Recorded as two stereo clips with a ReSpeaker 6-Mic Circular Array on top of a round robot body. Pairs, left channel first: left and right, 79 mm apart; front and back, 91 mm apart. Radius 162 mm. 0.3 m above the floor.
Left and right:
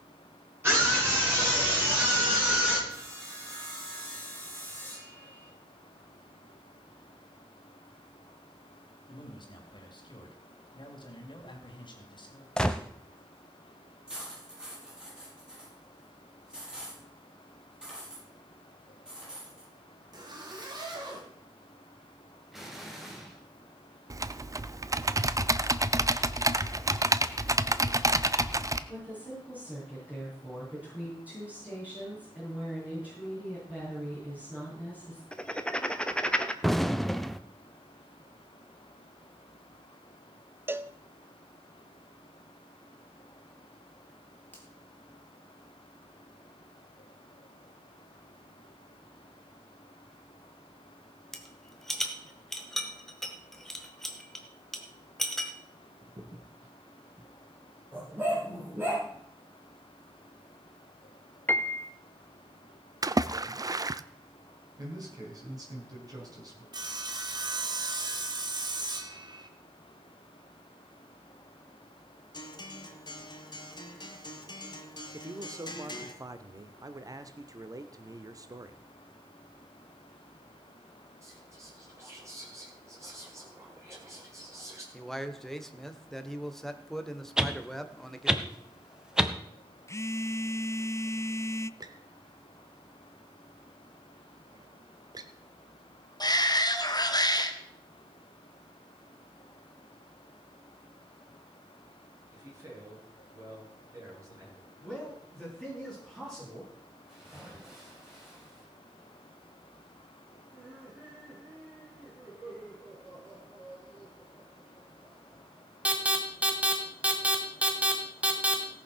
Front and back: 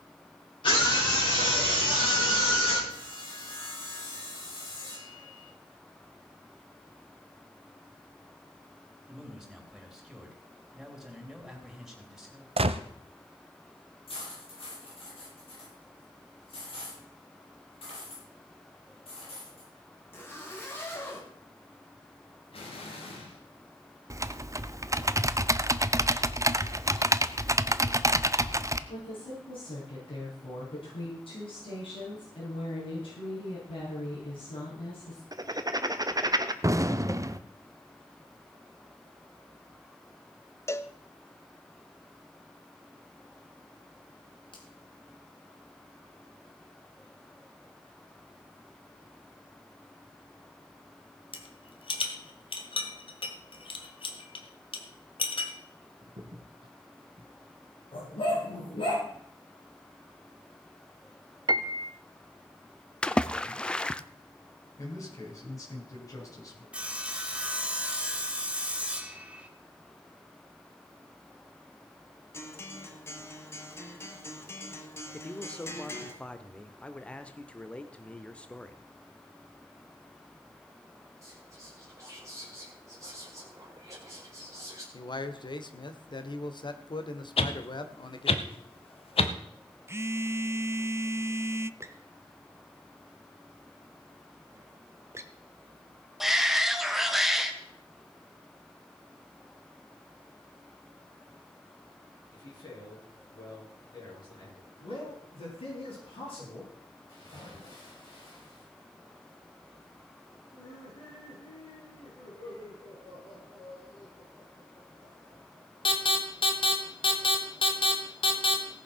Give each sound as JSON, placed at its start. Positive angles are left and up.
{"t": 0.6, "sound": "a scream", "azimuth_deg": -30, "distance_m": 10.0}
{"t": 2.9, "sound": "sawing", "azimuth_deg": -35, "distance_m": 9.5}
{"t": 9.1, "sound": "a man speaking", "azimuth_deg": 95, "distance_m": 3.5}
{"t": 12.6, "sound": "a gunshot", "azimuth_deg": 170, "distance_m": 0.6}
{"t": 14.1, "sound": "cutlery clinking", "azimuth_deg": -10, "distance_m": 7.5}
{"t": 20.1, "sound": "a zipper", "azimuth_deg": -65, "distance_m": 3.0}
{"t": 22.5, "sound": "an explosion", "azimuth_deg": -5, "distance_m": 2.5}
{"t": 24.1, "sound": "typing on a keyboard", "azimuth_deg": -130, "distance_m": 0.6}
{"t": 28.9, "sound": "a woman speaking", "azimuth_deg": -20, "distance_m": 6.0}
{"t": 35.3, "sound": "writing", "azimuth_deg": 165, "distance_m": 1.1}
{"t": 36.6, "sound": "an explosion", "azimuth_deg": 175, "distance_m": 0.8}
{"t": 40.7, "sound": "a cowbell", "azimuth_deg": -40, "distance_m": 0.9}
{"t": 44.5, "sound": "a finger snap", "azimuth_deg": 20, "distance_m": 3.5}
{"t": 51.3, "sound": "a rattle", "azimuth_deg": 5, "distance_m": 1.9}
{"t": 56.0, "sound": "a crack", "azimuth_deg": -150, "distance_m": 3.5}
{"t": 57.9, "sound": "a dog barking", "azimuth_deg": -25, "distance_m": 4.5}
{"t": 61.5, "sound": "a piano", "azimuth_deg": 150, "distance_m": 0.7}
{"t": 63.0, "sound": "a splash", "azimuth_deg": -75, "distance_m": 0.7}
{"t": 64.8, "sound": "a man speaking", "azimuth_deg": -50, "distance_m": 5.0}
{"t": 66.7, "sound": "sawing", "azimuth_deg": -105, "distance_m": 1.8}
{"t": 72.3, "sound": "a guitar", "azimuth_deg": 65, "distance_m": 1.6}
{"t": 75.1, "sound": "a man speaking", "azimuth_deg": -75, "distance_m": 1.2}
{"t": 81.2, "sound": "whispering", "azimuth_deg": -135, "distance_m": 2.0}
{"t": 84.9, "sound": "a man speaking", "azimuth_deg": 5, "distance_m": 1.5}
{"t": 87.4, "sound": "a whoosh", "azimuth_deg": -10, "distance_m": 0.9}
{"t": 89.9, "sound": "a phone buzzing", "azimuth_deg": 130, "distance_m": 0.5}
{"t": 91.8, "sound": "a squeak", "azimuth_deg": -120, "distance_m": 1.0}
{"t": 96.2, "sound": "a shout", "azimuth_deg": 95, "distance_m": 1.7}
{"t": 102.3, "sound": "a man speaking", "azimuth_deg": -40, "distance_m": 7.0}
{"t": 104.8, "sound": "a man speaking", "azimuth_deg": -5, "distance_m": 6.5}
{"t": 107.1, "sound": "a splash", "azimuth_deg": -10, "distance_m": 9.5}
{"t": 110.5, "sound": "laughter", "azimuth_deg": -30, "distance_m": 9.0}
{"t": 115.8, "sound": "an alarm", "azimuth_deg": -15, "distance_m": 1.9}